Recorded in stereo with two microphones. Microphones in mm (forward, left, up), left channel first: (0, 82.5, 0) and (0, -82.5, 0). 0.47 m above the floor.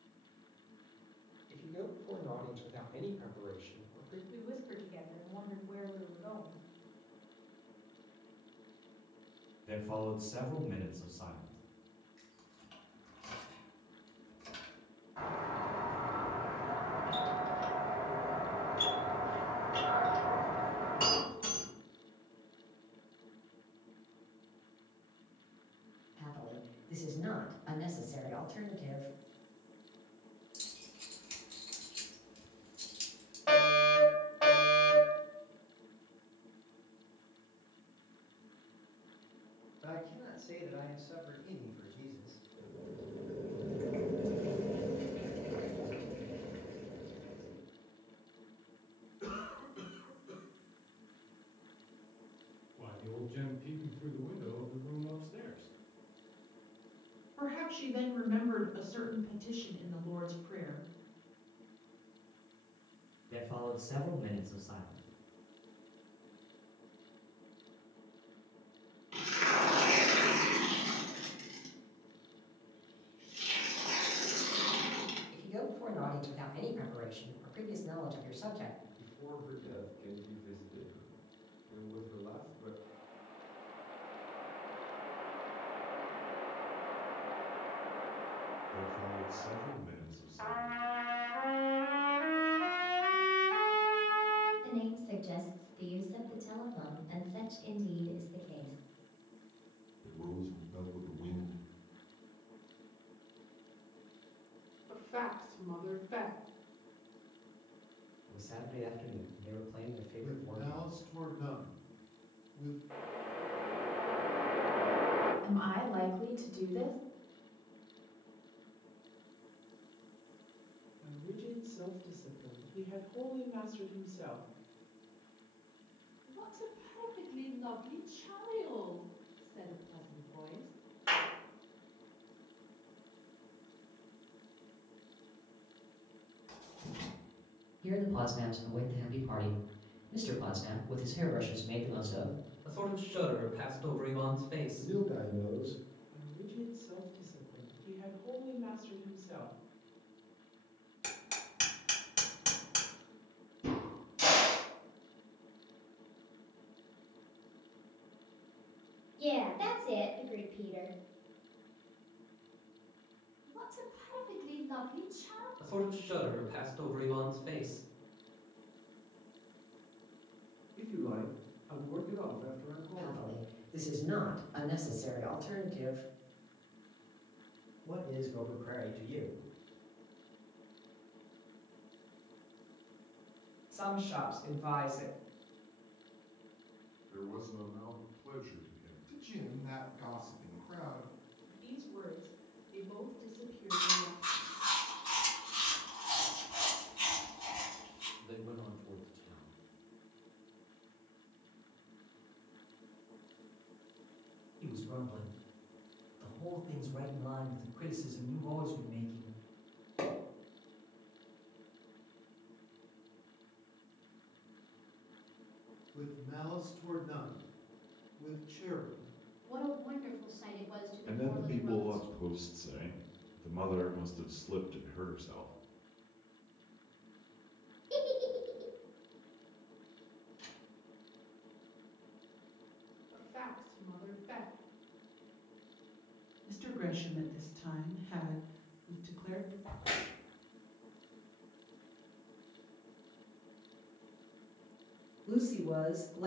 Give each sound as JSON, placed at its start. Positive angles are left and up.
{"t": 1.5, "sound": "a man speaking", "side_deg": 40, "distance_m": 1.0}
{"t": 4.3, "sound": "a woman speaking", "side_deg": 35, "distance_m": 0.9}
{"t": 9.7, "sound": "a man speaking", "side_deg": 10, "distance_m": 1.5}
{"t": 12.2, "sound": "keys jangling", "side_deg": 0, "distance_m": 0.8}
{"t": 15.2, "sound": "a doorbell", "side_deg": -20, "distance_m": 1.6}
{"t": 21.0, "sound": "breaking glass", "side_deg": 70, "distance_m": 1.6}
{"t": 26.2, "sound": "a woman speaking", "side_deg": 5, "distance_m": 1.3}
{"t": 30.5, "sound": "keys jangling", "side_deg": -35, "distance_m": 0.9}
{"t": 33.5, "sound": "a fire alarm", "side_deg": 0, "distance_m": 1.7}
{"t": 39.8, "sound": "a man speaking", "side_deg": 25, "distance_m": 1.1}
{"t": 42.6, "sound": "boiling", "side_deg": -15, "distance_m": 0.7}
{"t": 49.2, "sound": "a cough", "side_deg": 40, "distance_m": 0.9}
{"t": 52.8, "sound": "a man speaking", "side_deg": 15, "distance_m": 1.0}
{"t": 57.4, "sound": "a woman speaking", "side_deg": 20, "distance_m": 1.0}
{"t": 63.3, "sound": "a man speaking", "side_deg": 20, "distance_m": 1.6}
{"t": 69.1, "sound": "tearing paper", "side_deg": -50, "distance_m": 0.7}
{"t": 75.3, "sound": "a man speaking", "side_deg": -5, "distance_m": 1.0}
{"t": 79.0, "sound": "a man speaking", "side_deg": 30, "distance_m": 1.3}
{"t": 82.8, "sound": "a whoosh", "side_deg": -10, "distance_m": 1.0}
{"t": 88.7, "sound": "a man speaking", "side_deg": 50, "distance_m": 1.8}
{"t": 90.4, "sound": "a trumpet", "side_deg": 15, "distance_m": 0.5}
{"t": 94.6, "sound": "a woman speaking", "side_deg": 35, "distance_m": 1.8}
{"t": 100.0, "sound": "a man speaking", "side_deg": 50, "distance_m": 1.9}
{"t": 104.9, "sound": "a woman speaking", "side_deg": 35, "distance_m": 0.9}
{"t": 108.3, "sound": "a man speaking", "side_deg": -5, "distance_m": 1.1}
{"t": 110.2, "sound": "a man speaking", "side_deg": 15, "distance_m": 1.4}
{"t": 112.9, "sound": "a whoosh", "side_deg": -5, "distance_m": 0.6}
{"t": 115.4, "sound": "a woman speaking", "side_deg": 15, "distance_m": 0.8}
{"t": 121.0, "sound": "a woman speaking", "side_deg": 45, "distance_m": 1.0}
{"t": 126.3, "sound": "a woman speaking", "side_deg": 60, "distance_m": 1.5}
{"t": 131.1, "sound": "a clap", "side_deg": -15, "distance_m": 1.2}
{"t": 136.5, "sound": "writing", "side_deg": 45, "distance_m": 1.7}
{"t": 137.8, "sound": "a man speaking", "side_deg": -35, "distance_m": 1.3}
{"t": 142.7, "sound": "a man speaking", "side_deg": -5, "distance_m": 1.0}
{"t": 144.8, "sound": "a man speaking", "side_deg": 40, "distance_m": 1.9}
{"t": 146.1, "sound": "a woman speaking", "side_deg": -10, "distance_m": 1.6}
{"t": 151.0, "sound": "hammering", "side_deg": 50, "distance_m": 0.6}
{"t": 153.6, "sound": "a crack", "side_deg": 50, "distance_m": 1.3}
{"t": 159.2, "sound": "a woman speaking", "side_deg": -40, "distance_m": 1.0}
{"t": 163.5, "sound": "a woman speaking", "side_deg": -20, "distance_m": 0.7}
{"t": 165.6, "sound": "a man speaking", "side_deg": -30, "distance_m": 1.2}
{"t": 170.8, "sound": "a man speaking", "side_deg": 25, "distance_m": 1.2}
{"t": 173.0, "sound": "a woman speaking", "side_deg": -20, "distance_m": 0.9}
{"t": 177.8, "sound": "a man speaking", "side_deg": 50, "distance_m": 1.9}
{"t": 183.7, "sound": "a woman speaking", "side_deg": -10, "distance_m": 1.2}
{"t": 187.1, "sound": "a man speaking", "side_deg": -15, "distance_m": 0.7}
{"t": 189.1, "sound": "a man speaking", "side_deg": 25, "distance_m": 1.2}
{"t": 191.4, "sound": "a woman speaking", "side_deg": 45, "distance_m": 1.9}
{"t": 193.7, "sound": "chewing", "side_deg": 35, "distance_m": 1.5}
{"t": 198.2, "sound": "a man speaking", "side_deg": -30, "distance_m": 0.9}
{"t": 204.6, "sound": "a man speaking", "side_deg": 25, "distance_m": 1.4}
{"t": 210.0, "sound": "a pop", "side_deg": 5, "distance_m": 0.8}
{"t": 215.9, "sound": "a man speaking", "side_deg": 20, "distance_m": 0.7}
{"t": 219.5, "sound": "a woman speaking", "side_deg": -10, "distance_m": 0.7}
{"t": 221.1, "sound": "a man speaking", "side_deg": 30, "distance_m": 2.0}
{"t": 227.9, "sound": "a giggle", "side_deg": -55, "distance_m": 0.7}
{"t": 230.4, "sound": "a camera shutter", "side_deg": 45, "distance_m": 1.6}
{"t": 233.1, "sound": "a woman speaking", "side_deg": 45, "distance_m": 1.8}
{"t": 236.5, "sound": "a woman speaking", "side_deg": 15, "distance_m": 0.7}
{"t": 239.7, "sound": "a crack", "side_deg": 35, "distance_m": 0.6}
{"t": 245.3, "sound": "a woman speaking", "side_deg": -5, "distance_m": 1.5}